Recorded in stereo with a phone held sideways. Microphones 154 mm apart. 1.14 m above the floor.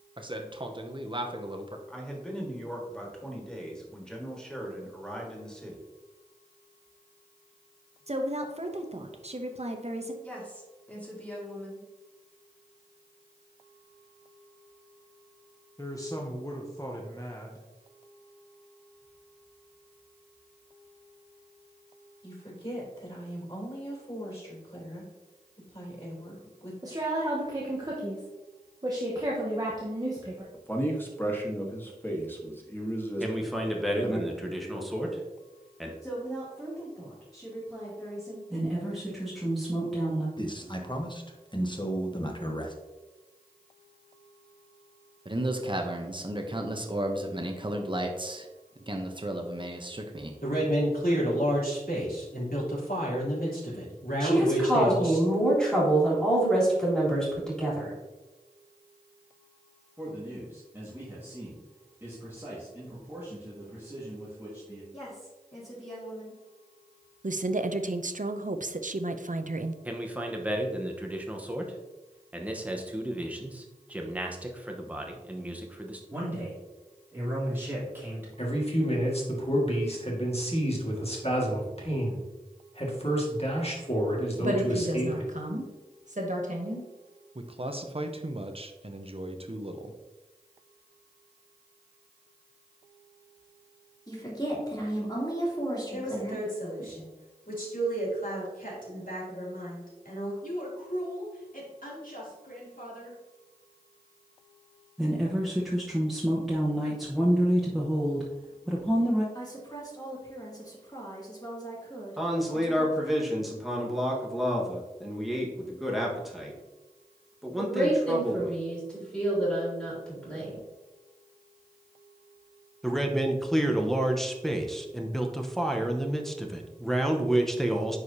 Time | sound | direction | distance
0.2 | a man speaking | 30° right (ahead or behind) | 0.8 m
1.9 | a man speaking | 5° left (ahead or behind) | 1.6 m
8.1 | a woman speaking | 45° right (ahead or behind) | 0.8 m
10.2 | a woman speaking | 10° left (ahead or behind) | 2 m
15.8 | a man speaking | 20° left (ahead or behind) | 0.7 m
22.2 | a woman speaking | 40° left (ahead or behind) | 3 m
26.8 | a woman speaking | 25° right (ahead or behind) | 1.1 m
30.5 | a man speaking | 15° left (ahead or behind) | 1.3 m
33.2 | a man speaking | centre (ahead or behind) | 1.3 m
36.0 | a woman speaking | 5° left (ahead or behind) | 2 m
38.5 | a woman speaking | centre (ahead or behind) | 2 m
40.4 | a man speaking | 30° left (ahead or behind) | 1.1 m
45.2 | a man speaking | 30° right (ahead or behind) | 0.8 m
50.4 | a man speaking | 75° left (ahead or behind) | 3 m
54.2 | a woman speaking | 5° left (ahead or behind) | 3.5 m
60.0 | a man speaking | 15° right (ahead or behind) | 1.7 m
64.9 | a woman speaking | 40° left (ahead or behind) | 2.0 m
67.2 | a woman speaking | 55° right (ahead or behind) | 0.5 m
69.8 | a man speaking | 10° right (ahead or behind) | 0.9 m
76.1 | a man speaking | 15° right (ahead or behind) | 3 m
78.4 | a man speaking | 40° left (ahead or behind) | 1.8 m
84.4 | a woman speaking | 55° right (ahead or behind) | 1.4 m
87.3 | a man speaking | 40° right (ahead or behind) | 0.7 m
94.1 | a woman speaking | 30° left (ahead or behind) | 2.5 m
95.9 | a woman speaking | 70° left (ahead or behind) | 3.5 m
100.4 | a woman speaking | 65° left (ahead or behind) | 2.5 m
105.0 | a woman speaking | centre (ahead or behind) | 0.9 m
109.3 | a woman speaking | 25° left (ahead or behind) | 2 m
112.2 | a man speaking | centre (ahead or behind) | 1.4 m
117.6 | a woman speaking | centre (ahead or behind) | 3 m
122.8 | a man speaking | 5° left (ahead or behind) | 0.8 m